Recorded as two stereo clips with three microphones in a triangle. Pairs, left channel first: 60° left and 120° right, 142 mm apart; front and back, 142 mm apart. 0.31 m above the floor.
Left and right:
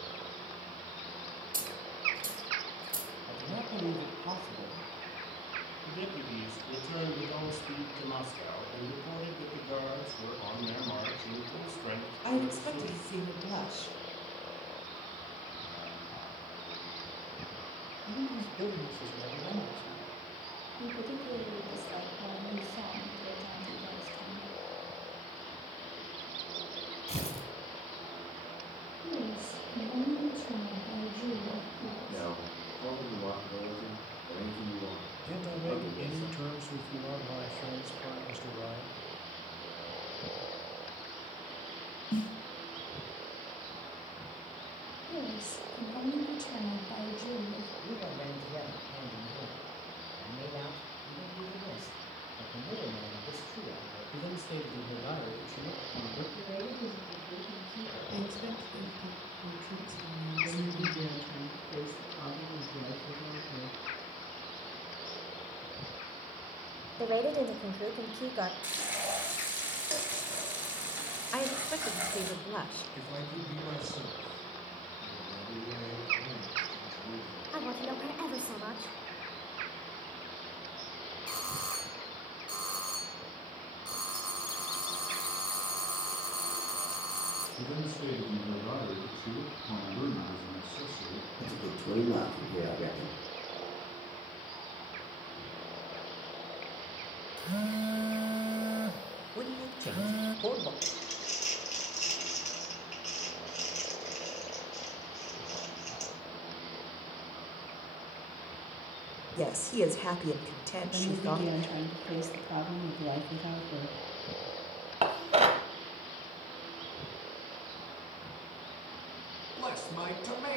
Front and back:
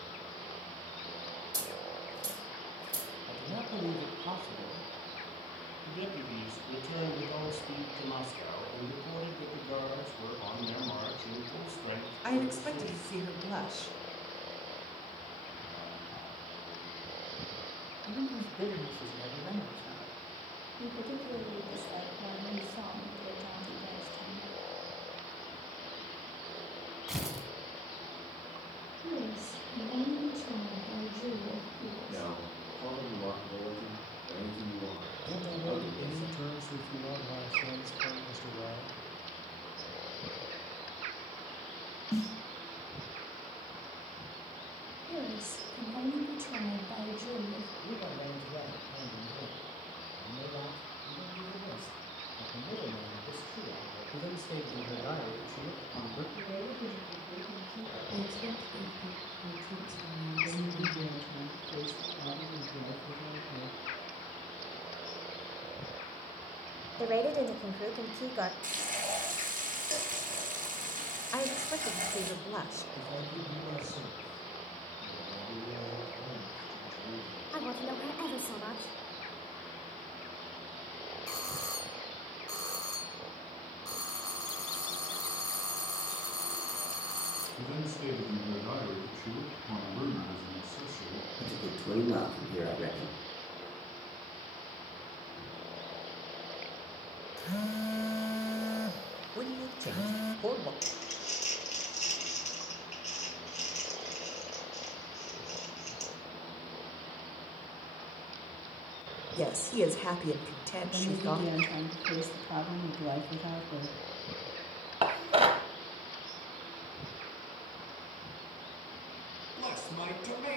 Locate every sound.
1.5 s a dropped coin: 115° right, 3 m
3.3 s a man speaking: 145° right, 1.7 m
5.8 s a man speaking: 35° left, 2.5 m
12.2 s a woman speaking: 85° left, 2.5 m
18.1 s a man speaking: 105° left, 1.5 m
20.8 s a woman speaking: 140° right, 2.5 m
27.1 s tearing paper: 95° left, 2 m
29.0 s a woman speaking: 115° left, 4.5 m
32.1 s a man speaking: 85° left, 6.5 m
35.2 s a man speaking: 40° right, 1.7 m
42.1 s a snare drum: 70° left, 0.6 m
45.1 s a woman speaking: 110° left, 1.6 m
47.8 s a man speaking: 20° right, 1.7 m
54.1 s a man speaking: 50° left, 1.3 m
56.3 s a woman speaking: 115° left, 5 m
58.1 s a woman speaking: 120° right, 2.5 m
60.4 s a woman speaking: 20° right, 3.5 m
67.0 s a woman speaking: 135° right, 0.9 m
68.6 s frying: 160° left, 2.5 m
71.3 s a woman speaking: straight ahead, 0.9 m
72.9 s a man speaking: 150° left, 2.5 m
77.5 s a woman speaking: 55° right, 0.9 m
81.3 s a doorbell: 35° left, 2 m
87.6 s a man speaking: 110° left, 2.5 m
91.4 s a man speaking: 90° left, 6 m
97.4 s a phone buzzing: 65° right, 0.6 m
99.3 s a man speaking: 120° left, 1.2 m
100.8 s crumpling: 30° left, 3.5 m
109.4 s a woman speaking: 35° left, 0.8 m
110.9 s a woman speaking: 140° right, 1.6 m
115.0 s dishes clattering: 145° right, 1.0 m
119.6 s a man speaking: 5° left, 3 m